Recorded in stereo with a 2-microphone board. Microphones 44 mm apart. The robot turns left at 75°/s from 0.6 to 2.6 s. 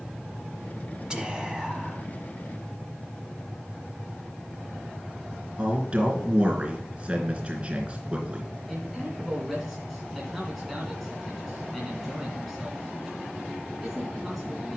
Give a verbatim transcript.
Dad. Oh, don't worry, said Mister Jenks quickly. Impenetrable risks, the Count expounded, and enjoying himself. Is it possible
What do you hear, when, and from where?
1.1 s whispering: 20° right (ahead or behind), 1.0 m; by 2.0 s 5° right (ahead or behind), 1.0 m
5.6 s a man speaking: 30° right (ahead or behind), 3 m
8.7 s a man speaking: 5° right (ahead or behind), 2.5 m